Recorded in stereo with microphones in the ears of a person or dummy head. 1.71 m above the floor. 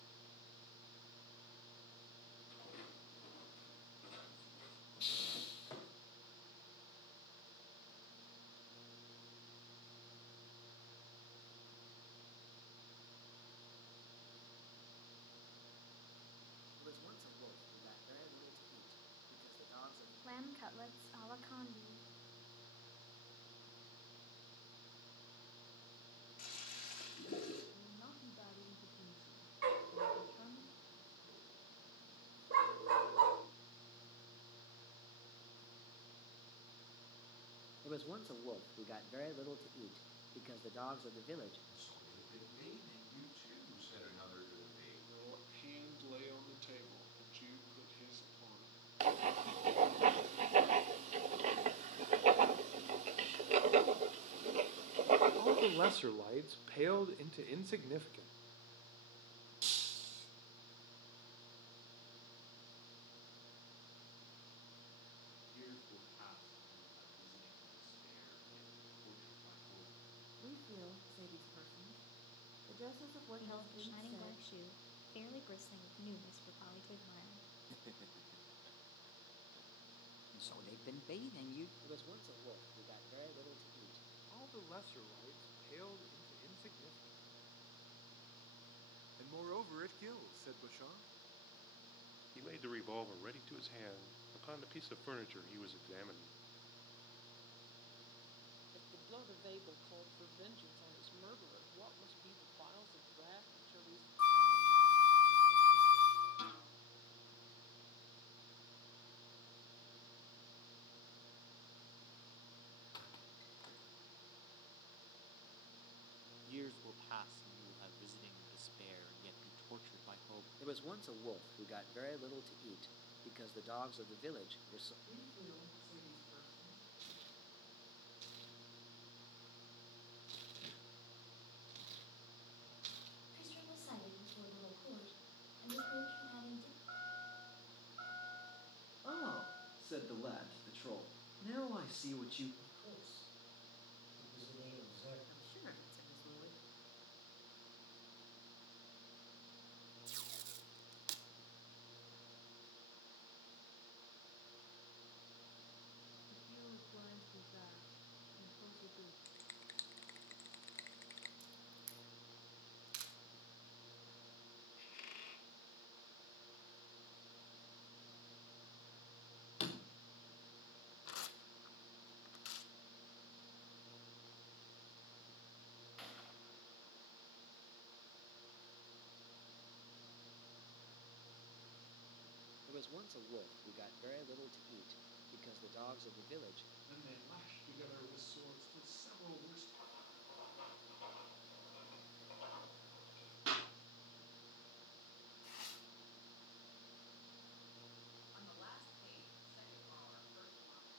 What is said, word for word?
It was once a wolf who got very little to eat because the dogs of lamb cutlets a la Condi. Not be bad into There was once a wolf who got very little to eat because the dogs of the village. So if it made you too, said another to the pig. The hand lay on the table. The Jew put his upon it. All the lesser lights paled into insignificance. We feel, say these persons, the dresses of what held a shining black shoe, fairly bristling with newness for Polly to admire. And so they've been bathing you. It was once a wolf who got very little to eat. All the lesser lights paled into insignificance. And moreover, it kills, said Beauchamp. He laid the revolver ready to his hand upon the piece of furniture he was examining. If the blood of Abel called for vengeance on his murderer, what must be the vials of wrath which are these? Years will pass and you will have visiting despair and yet be tortured by hope. There was once a wolf who got very little to eat because the dogs of the village were so... Tristram was cited before the whole court, and his great companion did... Oh, said the lad to the troll. Now I see what you... Of course. It was the name of Zerk. I'm sure of it, said Miss Lord. There was once a wolf who got very little to eat because the dogs of the village... And they lashed together with swords till several were... On the last page, second bar, first line.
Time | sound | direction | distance
2.5 | footsteps | 40° left (ahead or behind) | 7 m
5.0 | a hiss | 55° left (ahead or behind) | 8 m
16.8 | a man speaking | 80° right | 2.5 m
20.2 | a woman speaking | 5° right (ahead or behind) | 1.0 m
26.4 | a toilet flushing | 45° left (ahead or behind) | 3 m
27.7 | a woman speaking | 40° left (ahead or behind) | 1.8 m
29.6 | a dog barking | 60° right (ahead or behind) | 2.5 m
37.8 | a man speaking | 5° left (ahead or behind) | 1.0 m
41.7 | a man speaking | 80° left | 10 m
45.1 | a man speaking | 45° right (ahead or behind) | 3 m
49.0 | writing | 40° right (ahead or behind) | 0.5 m
55.4 | a man speaking | 50° right (ahead or behind) | 0.7 m
59.6 | breaking glass | 40° right (ahead or behind) | 1.3 m
65.5 | a man speaking | 50° left (ahead or behind) | 4 m
70.4 | a woman speaking | 15° right (ahead or behind) | 1.6 m
73.4 | a woman speaking | 35° left (ahead or behind) | 1.2 m
77.7 | laughter | 20° right (ahead or behind) | 1.2 m
80.3 | a man speaking | 50° left (ahead or behind) | 1.0 m
81.8 | a man speaking | 35° right (ahead or behind) | 1.5 m
84.3 | a man speaking | 10° left (ahead or behind) | 1.5 m
89.2 | a man speaking | 55° right (ahead or behind) | 0.6 m
92.3 | a man speaking | 5° right (ahead or behind) | 1.1 m
98.7 | a woman speaking | 30° right (ahead or behind) | 1.0 m
104.2 | a flute | 80° left | 0.6 m
106.4 | a snare drum | 65° left (ahead or behind) | 8.5 m
112.9 | a squeak | 20° left (ahead or behind) | 3 m
116.5 | a man speaking | 40° right (ahead or behind) | 0.7 m
120.6 | a man speaking | centre (ahead or behind) | 1.1 m
125.0 | a woman speaking | 15° right (ahead or behind) | 6.5 m
127.0 | tearing paper | 45° right (ahead or behind) | 3 m
133.3 | a woman speaking | 65° left (ahead or behind) | 7.5 m
135.7 | a chime | 25° right (ahead or behind) | 6 m
139.0 | a man speaking | 5° left (ahead or behind) | 3.5 m
142.6 | a man speaking | 25° right (ahead or behind) | 8 m
145.3 | a man speaking | 75° left (ahead or behind) | 2.5 m
150.1 | tape being pulled | 50° right (ahead or behind) | 0.8 m
156.3 | a woman speaking | 65° left (ahead or behind) | 1.5 m
159.2 | a finger snap | 15° left (ahead or behind) | 0.9 m
161.4 | a camera shutter | 85° right | 3 m
164.8 | a squeak | 50° left (ahead or behind) | 1.2 m
169.6 | a door slam | 30° left (ahead or behind) | 3.5 m
171.1 | tearing paper | 80° left | 1.3 m
176.0 | a gunshot | 5° left (ahead or behind) | 3 m
182.7 | a man speaking | 45° right (ahead or behind) | 0.6 m
186.9 | a man speaking | 85° right | 4 m
189.7 | writing | 75° left (ahead or behind) | 7 m
193.5 | a clap | 80° right | 4 m
195.4 | tearing paper | 50° left (ahead or behind) | 3 m
198.3 | a woman speaking | 85° left | 7 m